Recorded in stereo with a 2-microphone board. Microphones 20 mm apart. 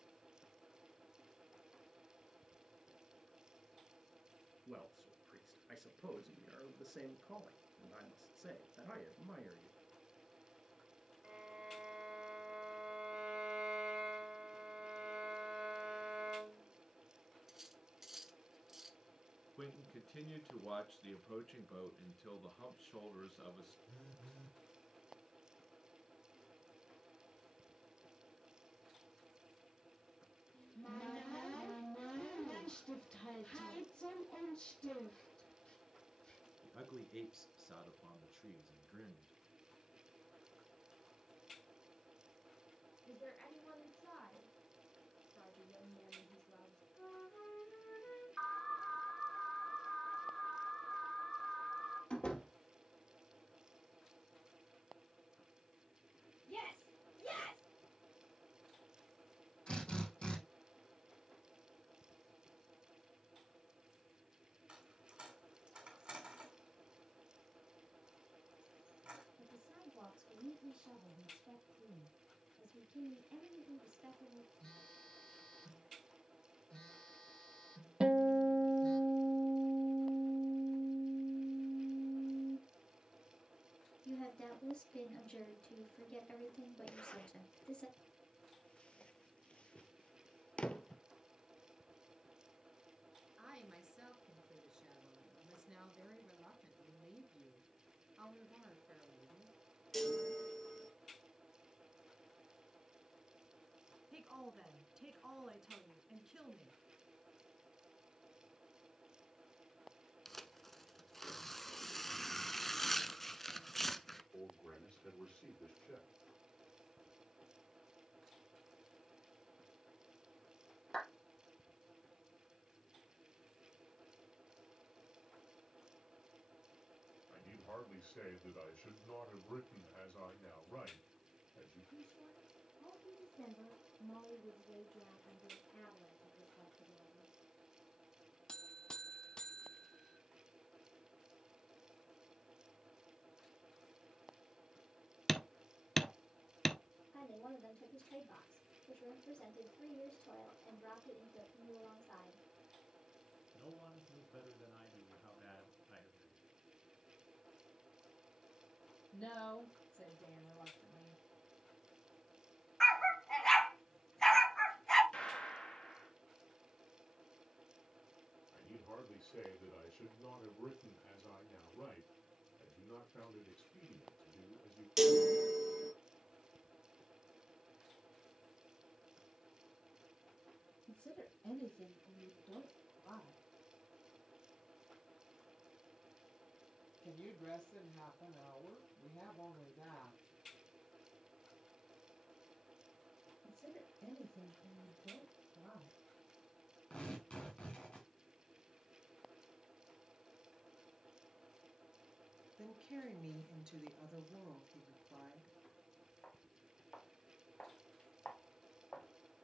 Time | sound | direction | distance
4.7 | a man speaking | 5° right (ahead or behind) | 1.9 m
11.2 | a violin | 70° right (ahead or behind) | 2.5 m
17.5 | cutlery clinking | 15° right (ahead or behind) | 0.7 m
19.6 | a man speaking | 15° left (ahead or behind) | 1.9 m
23.9 | a phone buzzing | 60° left (ahead or behind) | 3.5 m
30.5 | a cupboard door | 60° left (ahead or behind) | 4.5 m
36.6 | a man speaking | 25° right (ahead or behind) | 1.9 m
43.1 | a woman speaking | 40° left (ahead or behind) | 2.5 m
47.0 | a flute | 70° left (ahead or behind) | 4 m
48.4 | an alarm | 35° left (ahead or behind) | 3 m
52.1 | a door slam | 60° left (ahead or behind) | 2.5 m
56.5 | a shout | 75° left (ahead or behind) | 5 m
59.7 | a drill | 70° left (ahead or behind) | 4.5 m
64.7 | a dropped coin | 55° right (ahead or behind) | 3 m
69.4 | a woman speaking | 60° right (ahead or behind) | 2.5 m
74.6 | a phone buzzing | 45° left (ahead or behind) | 3 m
78.0 | a guitar | 50° right (ahead or behind) | 0.7 m
84.0 | a woman speaking | 55° left (ahead or behind) | 2.5 m
86.9 | a zipper | 75° left (ahead or behind) | 0.6 m
93.4 | a woman speaking | 35° right (ahead or behind) | 2.5 m
99.9 | a chime | 15° left (ahead or behind) | 0.9 m
104.1 | a woman speaking | 25° right (ahead or behind) | 1.6 m
110.2 | tearing paper | 10° left (ahead or behind) | 0.6 m
114.3 | a man speaking | 65° left (ahead or behind) | 6 m
120.9 | a clap | 55° left (ahead or behind) | 3 m
127.3 | a man speaking | 75° left (ahead or behind) | 6 m
131.9 | a woman speaking | 60° left (ahead or behind) | 4 m
138.5 | a buzzer | 45° left (ahead or behind) | 0.7 m
145.3 | hammering | 20° left (ahead or behind) | 0.5 m
147.1 | a woman speaking | 75° left (ahead or behind) | 5.5 m
153.5 | a man speaking | centre (ahead or behind) | 1.7 m
159.1 | a woman speaking | 75° left (ahead or behind) | 5 m
162.8 | a dog barking | 25° left (ahead or behind) | 0.9 m
165.1 | a gunshot | 65° left (ahead or behind) | 3 m
168.5 | a man speaking | 45° left (ahead or behind) | 3.5 m
175.0 | a chime | 25° right (ahead or behind) | 0.6 m
180.9 | a woman speaking | 75° left (ahead or behind) | 3.5 m
187.0 | a woman speaking | 70° left (ahead or behind) | 3 m
193.4 | a woman speaking | 35° left (ahead or behind) | 2.5 m
196.9 | tearing paper | 85° left | 5 m
202.6 | a woman speaking | 40° right (ahead or behind) | 2.5 m
206.2 | footsteps | 75° left (ahead or behind) | 3 m